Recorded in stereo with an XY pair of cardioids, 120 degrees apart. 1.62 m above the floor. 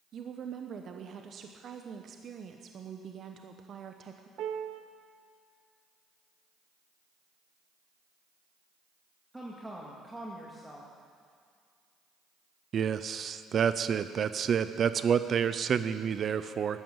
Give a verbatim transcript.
You will remember that we had a surprising experience when we began to apply our tech. Come, come, calm yourself. Yes, that's it, that's it. That's what they are sending me there for.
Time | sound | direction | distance
0.1 | a woman speaking | 45° right | 0.9 m
4.4 | a piano | 70° right | 0.8 m
9.3 | a woman speaking | 5° right | 1.7 m
12.7 | a man speaking | 40° right | 0.6 m